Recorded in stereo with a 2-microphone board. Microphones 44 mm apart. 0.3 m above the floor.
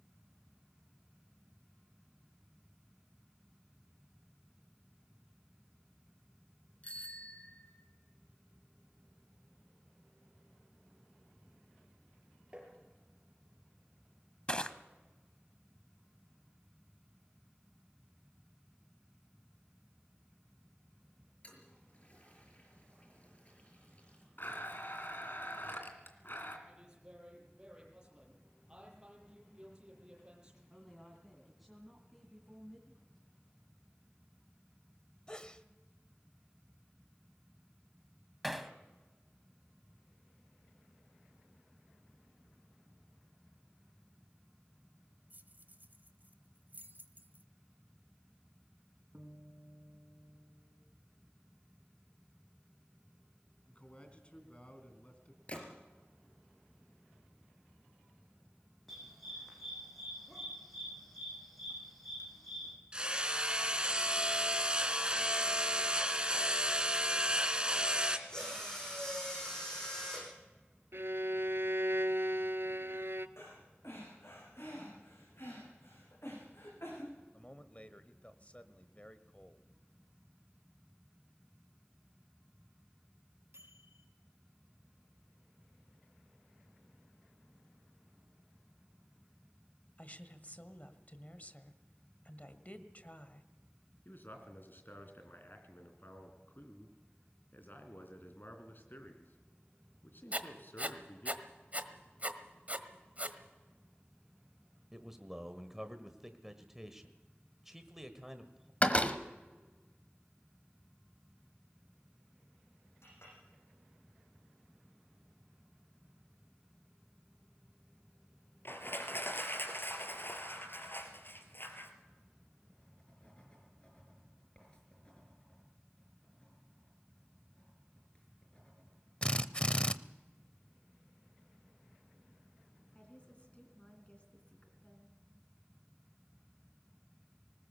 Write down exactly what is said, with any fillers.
Coadjutor bowed and left the court. A moment later, he felt suddenly very cold. I should have so loved to nurse her, and I did try. He was often as astonished at my acumen of following a clue as I was at his marvelous theories, which seemed so absurd to begin. It was low and covered with thick vegetation, chiefly a kind of...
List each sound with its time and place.
6.8 s a bicycle bell: 30° left (ahead or behind), 2.5 m; by 7.9 s 35° left (ahead or behind), 1.8 m
12.5 s tapping: 20° right (ahead or behind), 5 m
14.5 s crushing: 25° left (ahead or behind), 1.1 m
21.4 s a toilet flushing: 30° left (ahead or behind), 6 m
24.4 s a blender: 55° left (ahead or behind), 2.5 m
26.7 s a woman speaking: 15° right (ahead or behind), 7.5 m
30.7 s a woman speaking: centre (ahead or behind), 2.5 m
35.3 s a sneeze: 20° left (ahead or behind), 1.2 m
38.4 s hammering: centre (ahead or behind), 1.5 m
45.3 s keys jangling: 45° right (ahead or behind), 0.9 m
49.1 s a guitar: 35° right (ahead or behind), 2.5 m
53.7 s a man speaking: 25° left (ahead or behind), 3.5 m
55.5 s a gunshot: 30° left (ahead or behind), 3.5 m
58.9 s a dog barking: 5° left (ahead or behind), 6.5 m
62.9 s hammering: 20° right (ahead or behind), 1.8 m
68.3 s a drill: 20° left (ahead or behind), 9 m
70.9 s a violin: 65° right (ahead or behind), 0.8 m
73.4 s breathing: 80° left, 9.5 m
77.3 s a man speaking: 30° left (ahead or behind), 1.0 m
83.5 s a microwave: 80° right, 4.5 m
90.0 s a woman speaking: 35° left (ahead or behind), 1.5 m
94.0 s a man speaking: 50° left (ahead or behind), 3 m
100.3 s writing: 35° right (ahead or behind), 1.4 m
104.9 s a man speaking: 10° right (ahead or behind), 1.3 m
108.8 s a door slam: 35° left (ahead or behind), 1.3 m
113.0 s a clink: 80° left, 9.5 m
118.7 s crushing: 55° left (ahead or behind), 2.5 m
122.7 s writing: 25° left (ahead or behind), 5.5 m
129.2 s a drill: 25° left (ahead or behind), 0.6 m
132.9 s a woman speaking: 30° left (ahead or behind), 3.5 m